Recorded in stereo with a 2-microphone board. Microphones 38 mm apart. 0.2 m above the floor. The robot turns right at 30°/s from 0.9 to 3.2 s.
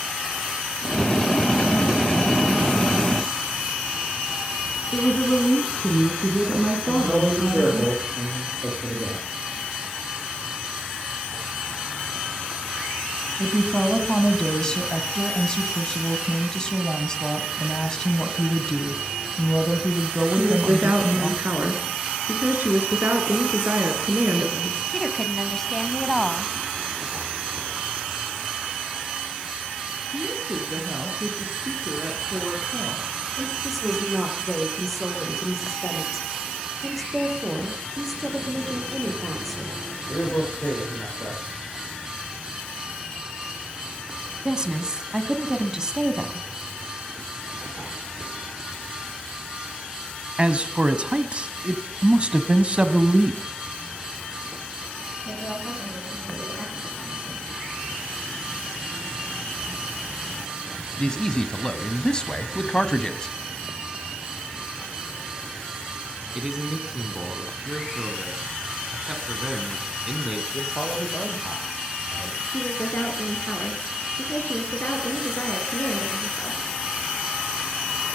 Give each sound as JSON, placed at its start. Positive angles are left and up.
{"t": 4.9, "sound": "a woman speaking", "side_deg": 55, "distance_m": 2.5}
{"t": 6.9, "sound": "a man speaking", "side_deg": -15, "distance_m": 8.5}
{"t": 13.4, "sound": "a woman speaking", "side_deg": 20, "distance_m": 1.8}
{"t": 20.3, "sound": "a woman speaking", "side_deg": -60, "distance_m": 3.0}
{"t": 24.9, "sound": "a woman speaking", "side_deg": 10, "distance_m": 1.0}
{"t": 30.1, "sound": "a woman speaking", "side_deg": -40, "distance_m": 3.5}
{"t": 33.6, "sound": "a woman speaking", "side_deg": 0, "distance_m": 5.0}
{"t": 40.1, "sound": "a man speaking", "side_deg": 55, "distance_m": 10.0}
{"t": 44.5, "sound": "a woman speaking", "side_deg": -20, "distance_m": 1.5}
{"t": 50.4, "sound": "a man speaking", "side_deg": -30, "distance_m": 1.1}
{"t": 55.2, "sound": "a woman speaking", "side_deg": 55, "distance_m": 7.5}
{"t": 61.0, "sound": "a man speaking", "side_deg": 25, "distance_m": 1.0}
{"t": 66.3, "sound": "a man speaking", "side_deg": -20, "distance_m": 2.0}
{"t": 70.5, "sound": "a man speaking", "side_deg": 65, "distance_m": 5.0}
{"t": 72.5, "sound": "a woman speaking", "side_deg": 65, "distance_m": 3.5}